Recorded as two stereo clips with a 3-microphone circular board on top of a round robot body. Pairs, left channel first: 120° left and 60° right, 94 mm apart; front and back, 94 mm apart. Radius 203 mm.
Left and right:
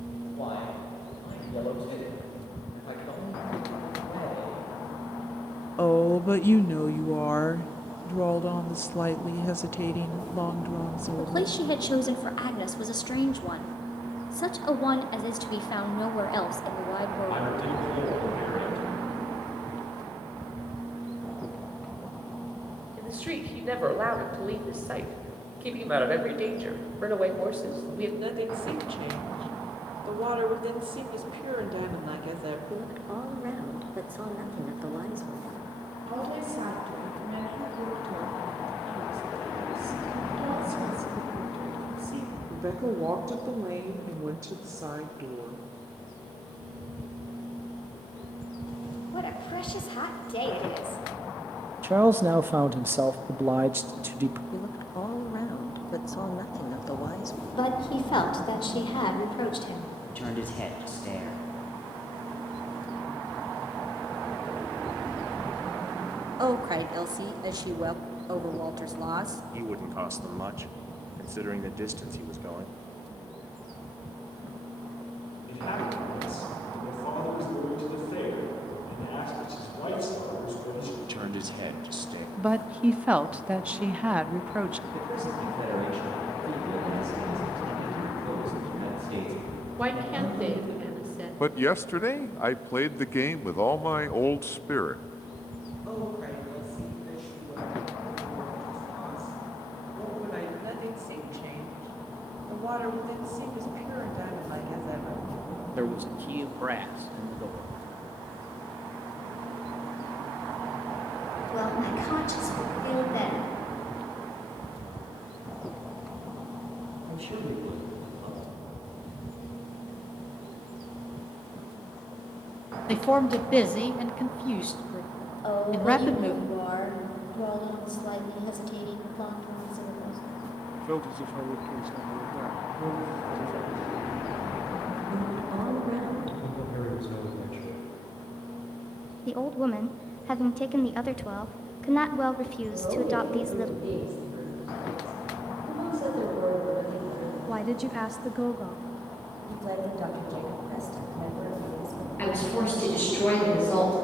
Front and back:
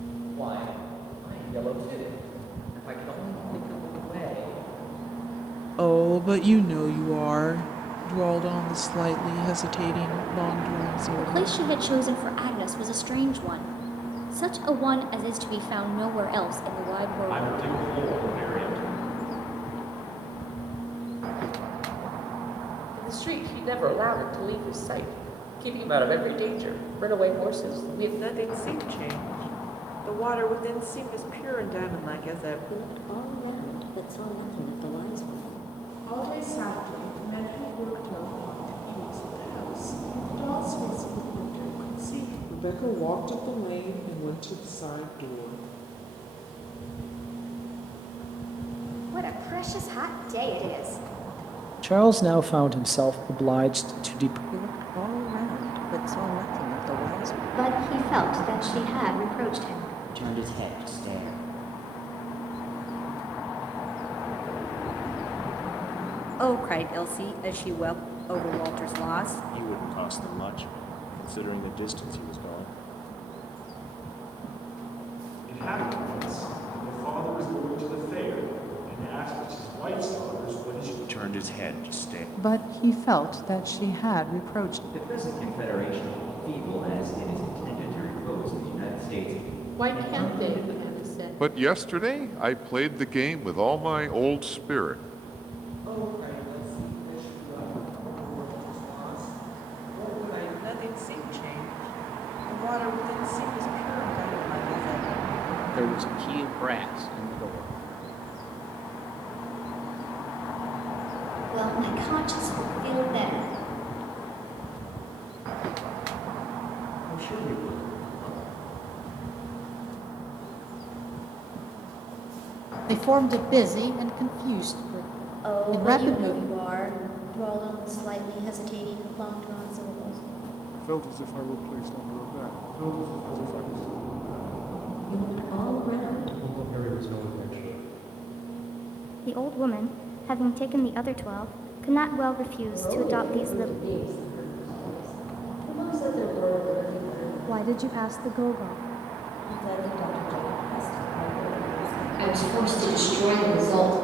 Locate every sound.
0.4 s a man speaking: 140° left, 4 m; by 4.7 s 75° left, 3.5 m
5.8 s a woman speaking: 95° left, 0.8 m
11.2 s a woman speaking: 150° left, 1.4 m
17.3 s a man speaking: 95° left, 7.5 m
23.0 s a woman speaking: 135° right, 2.5 m
28.2 s a woman speaking: 65° right, 2.5 m
32.7 s a woman speaking: 10° left, 1.6 m
36.1 s a woman speaking: 55° right, 6.5 m
42.5 s a woman speaking: 5° right, 1.6 m
49.1 s a woman speaking: 130° left, 2.5 m
51.8 s a man speaking: 95° right, 0.8 m
54.5 s a woman speaking: 150° left, 0.9 m
57.5 s a woman speaking: 100° left, 2.5 m
60.1 s a man speaking: 175° right, 1.7 m
66.4 s a woman speaking: 65° right, 1.5 m
69.5 s a man speaking: 5° right, 1.3 m
75.5 s a man speaking: 105° left, 8.5 m
81.0 s a man speaking: 65° right, 2 m
82.4 s a woman speaking: 5° left, 1.1 m
84.9 s a man speaking: 75° right, 8 m
89.8 s a woman speaking: 135° right, 3 m
91.4 s a man speaking: 105° left, 0.7 m
95.8 s a woman speaking: 150° right, 4 m
100.6 s a woman speaking: 120° right, 3 m
105.8 s a man speaking: 110° right, 1.3 m
111.5 s a woman speaking: straight behind, 4 m
117.1 s a man speaking: 70° right, 4 m
122.9 s a man speaking: 170° right, 1.4 m
125.4 s a woman speaking: 85° left, 3 m
130.7 s a man speaking: 5° left, 1.1 m
132.6 s a man speaking: 120° right, 7.5 m
135.1 s a woman speaking: 35° right, 5.5 m
136.4 s a man speaking: 140° left, 2.5 m
139.3 s a woman speaking: 50° left, 1.4 m
142.7 s a woman speaking: 45° right, 4 m
147.5 s a woman speaking: 145° right, 0.9 m
149.5 s a woman speaking: 10° right, 4.5 m
152.2 s a woman speaking: 170° right, 9 m